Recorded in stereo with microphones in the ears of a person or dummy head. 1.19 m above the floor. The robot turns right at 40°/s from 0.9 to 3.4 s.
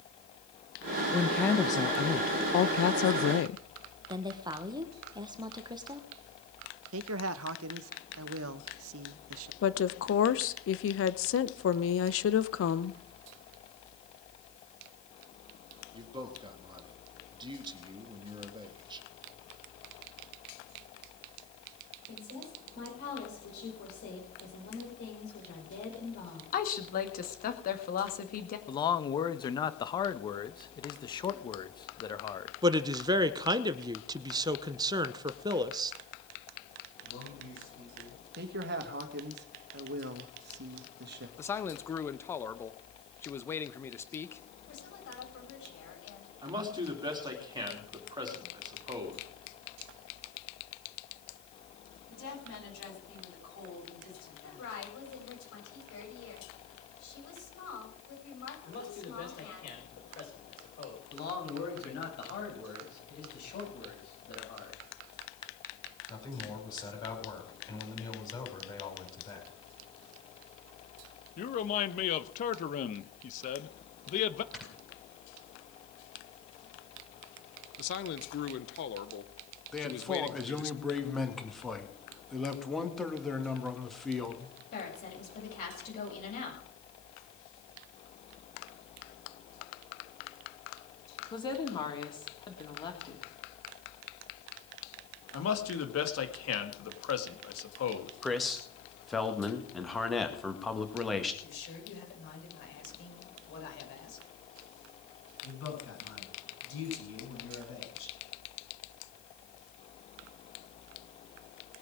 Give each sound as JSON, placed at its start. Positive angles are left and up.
{"t": 1.1, "sound": "a woman speaking", "azimuth_deg": 0, "distance_m": 0.5}
{"t": 4.1, "sound": "a woman speaking", "side_deg": -25, "distance_m": 0.9}
{"t": 6.9, "sound": "a man speaking", "side_deg": -80, "distance_m": 0.7}
{"t": 9.6, "sound": "a woman speaking", "side_deg": 65, "distance_m": 0.9}
{"t": 15.9, "sound": "a man speaking", "side_deg": -25, "distance_m": 1.5}
{"t": 22.1, "sound": "a woman speaking", "side_deg": 70, "distance_m": 4.0}
{"t": 26.5, "sound": "a woman speaking", "side_deg": 45, "distance_m": 1.9}
{"t": 28.7, "sound": "a man speaking", "side_deg": 25, "distance_m": 0.8}
{"t": 32.6, "sound": "a woman speaking", "side_deg": -20, "distance_m": 0.6}
{"t": 37.0, "sound": "a man speaking", "side_deg": 70, "distance_m": 6.5}
{"t": 38.4, "sound": "a man speaking", "side_deg": -60, "distance_m": 1.6}
{"t": 41.4, "sound": "a man speaking", "side_deg": 15, "distance_m": 0.7}
{"t": 44.7, "sound": "a woman speaking", "side_deg": 75, "distance_m": 6.0}
{"t": 46.4, "sound": "a man speaking", "side_deg": -25, "distance_m": 3.0}
{"t": 52.1, "sound": "a woman speaking", "side_deg": 85, "distance_m": 9.0}
{"t": 54.4, "sound": "a woman speaking", "side_deg": 80, "distance_m": 7.0}
{"t": 58.6, "sound": "a man speaking", "side_deg": 55, "distance_m": 4.0}
{"t": 61.1, "sound": "a man speaking", "side_deg": 60, "distance_m": 6.5}
{"t": 66.1, "sound": "a man speaking", "side_deg": 25, "distance_m": 5.5}
{"t": 71.4, "sound": "a man speaking", "side_deg": 45, "distance_m": 0.9}
{"t": 74.5, "sound": "snoring", "side_deg": 0, "distance_m": 4.5}
{"t": 77.8, "sound": "a man speaking", "side_deg": 60, "distance_m": 0.8}
{"t": 79.7, "sound": "a man speaking", "side_deg": 0, "distance_m": 1.9}
{"t": 84.7, "sound": "a woman speaking", "side_deg": 55, "distance_m": 8.0}
{"t": 91.2, "sound": "a woman speaking", "side_deg": 25, "distance_m": 3.0}
{"t": 95.3, "sound": "a man speaking", "side_deg": 80, "distance_m": 2.0}
{"t": 98.2, "sound": "a man speaking", "side_deg": 0, "distance_m": 1.8}
{"t": 101.4, "sound": "a man speaking", "side_deg": 65, "distance_m": 6.0}
{"t": 105.4, "sound": "a man speaking", "side_deg": 75, "distance_m": 7.5}